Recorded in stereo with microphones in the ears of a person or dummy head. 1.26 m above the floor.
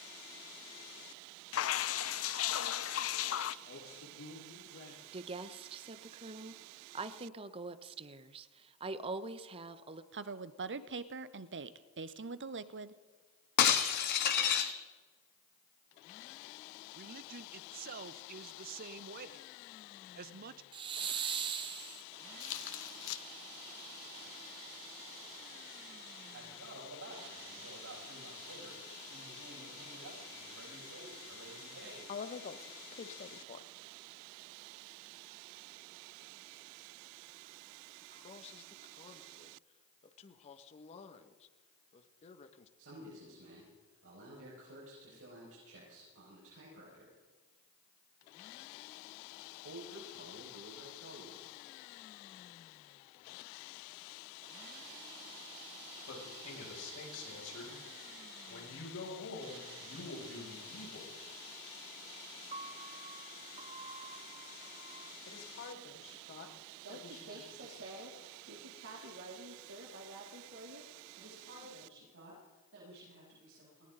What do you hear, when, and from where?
1.5 s dripping: 65° left (ahead or behind), 0.7 m
3.6 s a man speaking: 80° left, 4.5 m
5.1 s a woman speaking: 30° right (ahead or behind), 1.0 m
10.1 s a woman speaking: 55° right (ahead or behind), 0.7 m
13.6 s breaking glass: 60° left (ahead or behind), 1.2 m
16.9 s a man speaking: 50° right (ahead or behind), 0.7 m
20.7 s a hiss: 30° right (ahead or behind), 1.2 m
22.4 s tearing paper: 70° left (ahead or behind), 1.3 m
26.3 s a man speaking: 80° right, 9 m
32.1 s a woman speaking: 40° left (ahead or behind), 0.9 m
38.0 s a man speaking: 30° left (ahead or behind), 1.8 m
42.8 s a man speaking: 70° right (ahead or behind), 6 m
49.6 s a man speaking: 70° right (ahead or behind), 6 m
56.1 s a man speaking: 80° left, 7 m
62.5 s a piano: 30° right (ahead or behind), 0.6 m
65.2 s a woman speaking: 65° left (ahead or behind), 5 m
66.8 s a woman speaking: 60° right (ahead or behind), 3 m
71.2 s a woman speaking: 65° right (ahead or behind), 8 m